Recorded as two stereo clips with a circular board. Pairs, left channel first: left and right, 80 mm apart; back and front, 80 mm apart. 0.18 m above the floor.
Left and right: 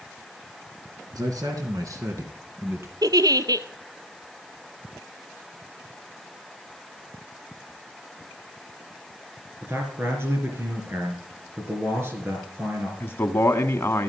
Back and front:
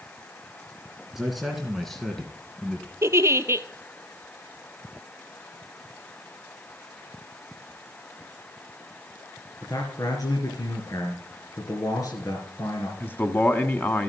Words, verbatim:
As I sat in my study, in the The fact gradually became apparent that the loss of that fine eye is the law any eye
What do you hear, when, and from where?
1.1 s a man speaking: 85° right, 2.5 m; by 2.9 s 115° right, 1.7 m
3.0 s a giggle: 55° right, 1.1 m
9.6 s a man speaking: 145° right, 3.5 m
13.0 s a man speaking: 130° left, 1.6 m